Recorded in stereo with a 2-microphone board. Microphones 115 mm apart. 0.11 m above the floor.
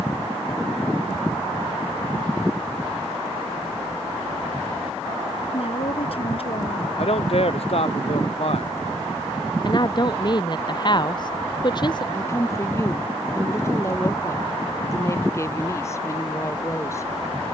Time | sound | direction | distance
5.5 | a woman speaking | 60° left (ahead or behind) | ?
7.0 | a man speaking | 60° left (ahead or behind) | ?
9.7 | a woman speaking | 40° left (ahead or behind) | ?
12.1 | a woman speaking | 25° left (ahead or behind) | ?